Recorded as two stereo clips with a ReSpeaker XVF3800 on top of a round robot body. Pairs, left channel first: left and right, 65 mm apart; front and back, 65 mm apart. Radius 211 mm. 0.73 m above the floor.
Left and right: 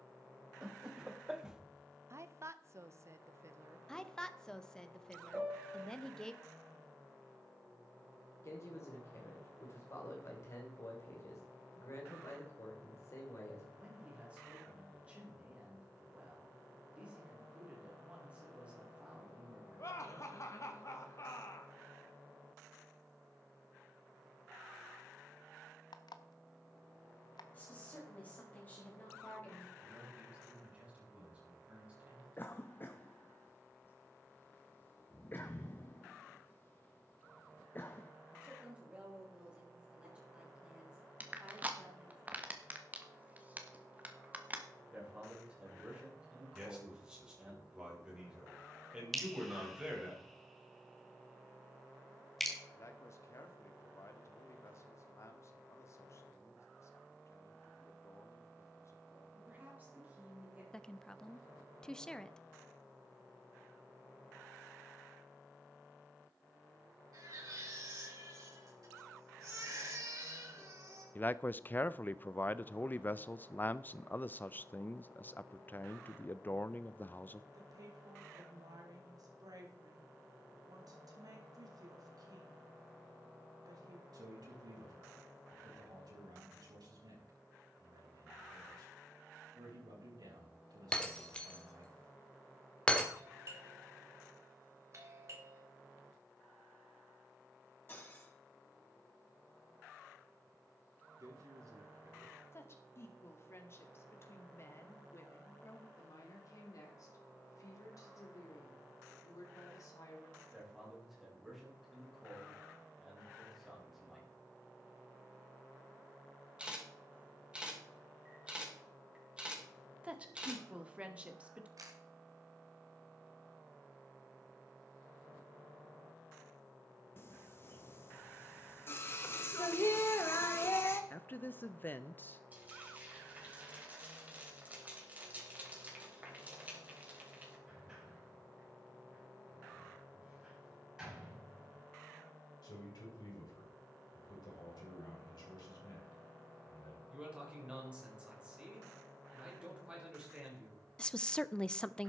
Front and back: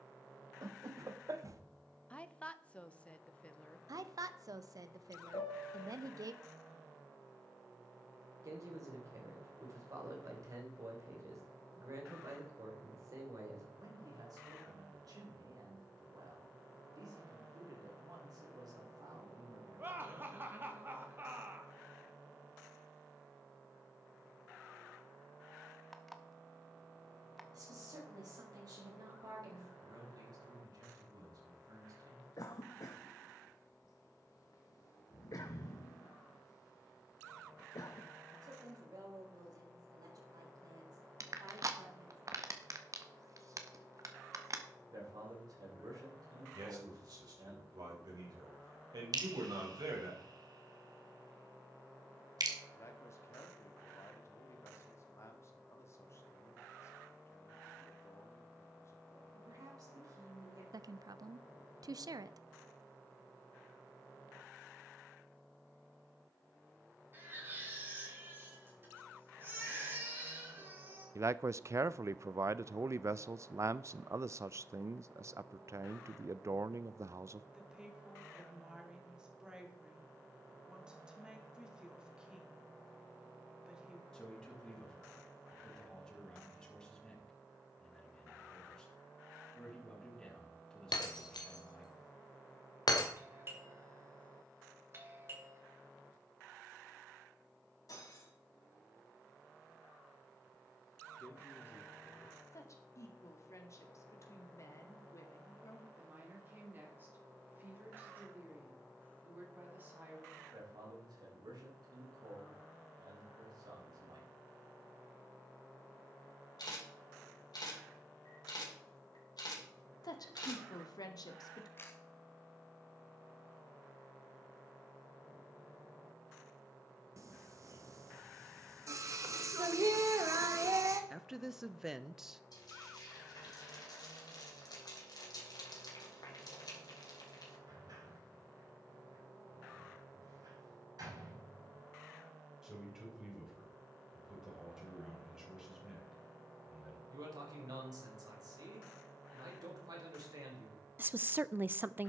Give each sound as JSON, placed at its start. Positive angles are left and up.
{"t": 0.6, "sound": "laughter", "azimuth_deg": -165, "distance_m": 1.4}
{"t": 2.1, "sound": "a woman speaking", "azimuth_deg": -65, "distance_m": 1.1}
{"t": 3.9, "sound": "a woman speaking", "azimuth_deg": 170, "distance_m": 1.1}
{"t": 5.3, "sound": "a piano", "azimuth_deg": -20, "distance_m": 3.0}
{"t": 8.4, "sound": "a man speaking", "azimuth_deg": 140, "distance_m": 3.0}
{"t": 13.8, "sound": "a man speaking", "azimuth_deg": -160, "distance_m": 3.5}
{"t": 19.8, "sound": "laughter", "azimuth_deg": 125, "distance_m": 2.0}
{"t": 25.9, "sound": "an alarm clock", "azimuth_deg": 90, "distance_m": 0.7}
{"t": 27.5, "sound": "a woman speaking", "azimuth_deg": 155, "distance_m": 5.5}
{"t": 29.8, "sound": "a man speaking", "azimuth_deg": -160, "distance_m": 8.5}
{"t": 32.4, "sound": "a cough", "azimuth_deg": 30, "distance_m": 1.0}
{"t": 38.3, "sound": "a woman speaking", "azimuth_deg": -160, "distance_m": 7.5}
{"t": 41.2, "sound": "crushing", "azimuth_deg": -150, "distance_m": 1.7}
{"t": 44.9, "sound": "a man speaking", "azimuth_deg": -160, "distance_m": 8.0}
{"t": 46.5, "sound": "a man speaking", "azimuth_deg": -165, "distance_m": 5.5}
{"t": 49.1, "sound": "dripping", "azimuth_deg": 180, "distance_m": 2.5}
{"t": 52.7, "sound": "a man speaking", "azimuth_deg": 45, "distance_m": 2.0}
{"t": 59.3, "sound": "a woman speaking", "azimuth_deg": -150, "distance_m": 6.5}
{"t": 60.7, "sound": "a woman speaking", "azimuth_deg": 170, "distance_m": 0.6}
{"t": 67.1, "sound": "a baby crying", "azimuth_deg": -125, "distance_m": 6.0}
{"t": 71.2, "sound": "a man speaking", "azimuth_deg": 145, "distance_m": 0.5}
{"t": 77.5, "sound": "a woman speaking", "azimuth_deg": -105, "distance_m": 3.0}
{"t": 84.1, "sound": "a man speaking", "azimuth_deg": -80, "distance_m": 6.0}
{"t": 90.9, "sound": "breaking glass", "azimuth_deg": 15, "distance_m": 1.7}
{"t": 93.2, "sound": "a doorbell", "azimuth_deg": -130, "distance_m": 2.5}
{"t": 97.9, "sound": "cutlery clinking", "azimuth_deg": 30, "distance_m": 5.0}
{"t": 101.2, "sound": "a man speaking", "azimuth_deg": -55, "distance_m": 3.5}
{"t": 102.5, "sound": "a woman speaking", "azimuth_deg": 40, "distance_m": 2.0}
{"t": 106.0, "sound": "a woman speaking", "azimuth_deg": 120, "distance_m": 3.5}
{"t": 110.5, "sound": "a man speaking", "azimuth_deg": -175, "distance_m": 6.5}
{"t": 116.6, "sound": "a camera shutter", "azimuth_deg": -15, "distance_m": 3.5}
{"t": 120.0, "sound": "a woman speaking", "azimuth_deg": -20, "distance_m": 1.9}
{"t": 121.8, "sound": "a camera shutter", "azimuth_deg": -55, "distance_m": 1.5}
{"t": 127.2, "sound": "singing", "azimuth_deg": 145, "distance_m": 1.3}
{"t": 131.1, "sound": "a woman speaking", "azimuth_deg": 100, "distance_m": 0.9}
{"t": 132.5, "sound": "frying", "azimuth_deg": -25, "distance_m": 3.5}
{"t": 137.7, "sound": "a sliding door", "azimuth_deg": -170, "distance_m": 7.5}
{"t": 142.6, "sound": "a man speaking", "azimuth_deg": 100, "distance_m": 5.0}
{"t": 147.1, "sound": "a man speaking", "azimuth_deg": -160, "distance_m": 4.5}
{"t": 151.0, "sound": "a woman speaking", "azimuth_deg": 155, "distance_m": 0.6}